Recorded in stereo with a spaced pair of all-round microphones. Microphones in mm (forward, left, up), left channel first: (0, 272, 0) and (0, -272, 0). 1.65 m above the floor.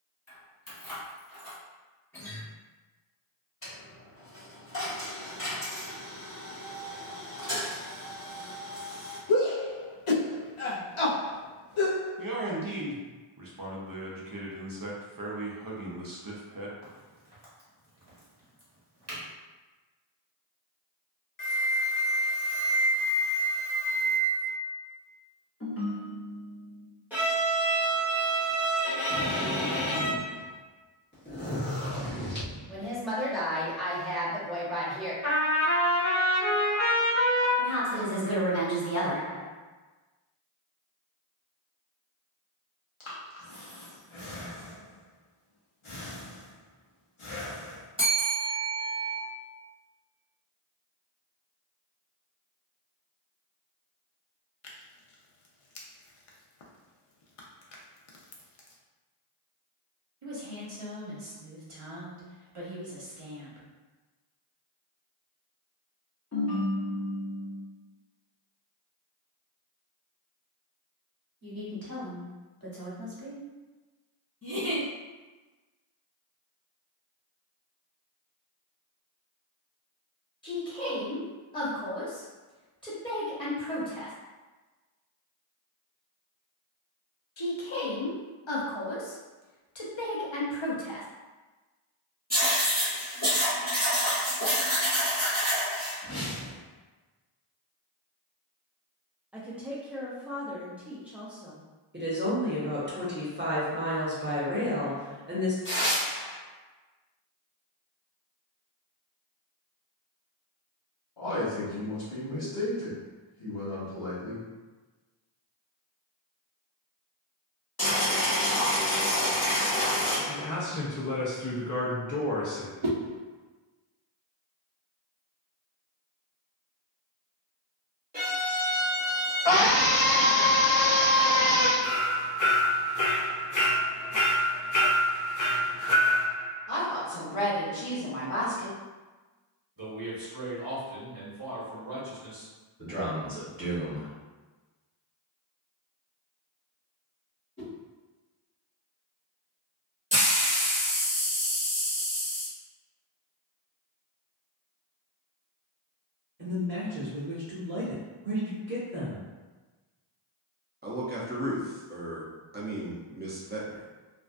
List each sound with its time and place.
0.3 s keys jangling: 30° left (ahead or behind), 1.0 m; by 1.6 s 45° left (ahead or behind), 1.2 m
2.1 s a guitar: 5° left (ahead or behind), 1.1 m
3.6 s a dropped coin: 35° left (ahead or behind), 1.7 m
9.3 s a shout: 65° left (ahead or behind), 0.6 m
12.2 s a man speaking: 40° right (ahead or behind), 0.5 m
16.8 s a crack: 50° right (ahead or behind), 1.0 m
21.4 s a flute: 40° left (ahead or behind), 0.5 m
25.6 s a ringtone: 25° left (ahead or behind), 0.6 m
27.1 s a violin: 5° right (ahead or behind), 1.0 m
29.1 s a zipper: 20° left (ahead or behind), 1.1 m
32.7 s a woman speaking: centre (ahead or behind), 0.8 m
35.2 s a trumpet: 30° left (ahead or behind), 1.7 m
37.6 s a woman speaking: 30° left (ahead or behind), 1.0 m
43.0 s breathing: 60° left (ahead or behind), 0.7 m
48.0 s a bell: 10° right (ahead or behind), 1.1 m
54.6 s tearing paper: 75° left (ahead or behind), 0.6 m
60.2 s a woman speaking: 65° right (ahead or behind), 0.9 m
66.3 s a ringtone: 30° left (ahead or behind), 0.8 m
71.4 s a woman speaking: 40° right (ahead or behind), 0.9 m
74.4 s a giggle: 25° left (ahead or behind), 1.8 m
80.4 s a woman speaking: 10° left (ahead or behind), 0.8 m
87.4 s a woman speaking: 55° left (ahead or behind), 0.7 m
92.3 s writing: 15° right (ahead or behind), 1.4 m
96.0 s a whoosh: 25° left (ahead or behind), 1.3 m
99.3 s a woman speaking: centre (ahead or behind), 0.6 m
101.9 s a woman speaking: 20° right (ahead or behind), 0.8 m
105.7 s tearing paper: 20° left (ahead or behind), 0.7 m
111.2 s a man speaking: 55° left (ahead or behind), 1.3 m
117.8 s boiling: 40° left (ahead or behind), 1.4 m
120.3 s a man speaking: 35° left (ahead or behind), 0.6 m
122.8 s a whoosh: 65° right (ahead or behind), 0.7 m
128.1 s a violin: 15° right (ahead or behind), 0.8 m
129.4 s a scream: 65° left (ahead or behind), 1.3 m
131.8 s hammering: 35° left (ahead or behind), 0.6 m
136.7 s a woman speaking: 75° left (ahead or behind), 1.0 m
139.8 s a man speaking: 40° right (ahead or behind), 1.0 m
142.8 s a man speaking: 45° right (ahead or behind), 1.1 m
147.6 s a whoosh: 20° left (ahead or behind), 1.2 m
150.1 s a hiss: 15° right (ahead or behind), 1.0 m
156.4 s a man speaking: 30° right (ahead or behind), 0.8 m
160.8 s a man speaking: 20° right (ahead or behind), 0.5 m